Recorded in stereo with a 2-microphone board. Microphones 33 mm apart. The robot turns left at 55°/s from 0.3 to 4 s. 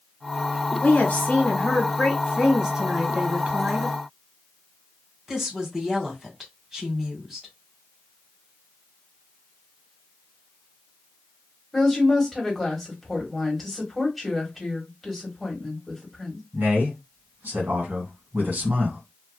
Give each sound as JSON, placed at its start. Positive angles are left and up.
{"t": 0.8, "sound": "a woman speaking", "azimuth_deg": 95, "distance_m": 1.3}
{"t": 5.3, "sound": "a woman speaking", "side_deg": -5, "distance_m": 1.4}
{"t": 11.7, "sound": "a woman speaking", "side_deg": 0, "distance_m": 1.4}
{"t": 16.5, "sound": "a man speaking", "side_deg": -55, "distance_m": 2.0}